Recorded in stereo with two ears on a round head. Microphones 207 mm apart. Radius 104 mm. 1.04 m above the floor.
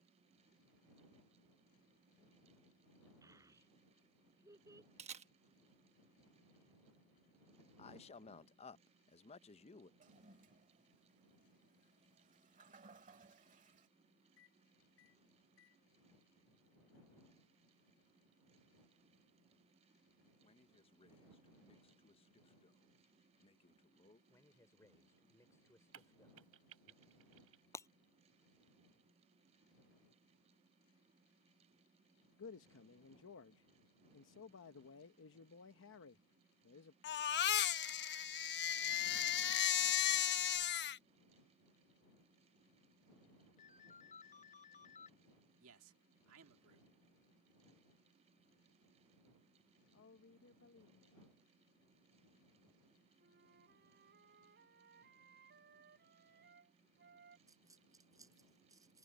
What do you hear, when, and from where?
3.2 s a child speaking: 15° right (ahead or behind)
5.0 s a camera shutter: 30° right (ahead or behind)
7.8 s a man speaking: 25° left (ahead or behind)
10.0 s a toilet flushing: 35° right (ahead or behind)
14.4 s a microwave: 55° left (ahead or behind)
20.4 s a man speaking: 25° left (ahead or behind)
24.3 s a man speaking: 10° left (ahead or behind)
25.9 s a crack: 60° right (ahead or behind)
27.7 s breaking glass: 15° left (ahead or behind)
32.4 s a man speaking: 60° left (ahead or behind)
37.0 s a baby crying: 50° left (ahead or behind)
43.6 s a ringtone: 35° left (ahead or behind)
45.6 s a man speaking: 60° right (ahead or behind)
49.9 s a woman speaking: 50° left (ahead or behind)
53.2 s a flute: 45° right (ahead or behind)
57.5 s a dropped coin: 15° right (ahead or behind)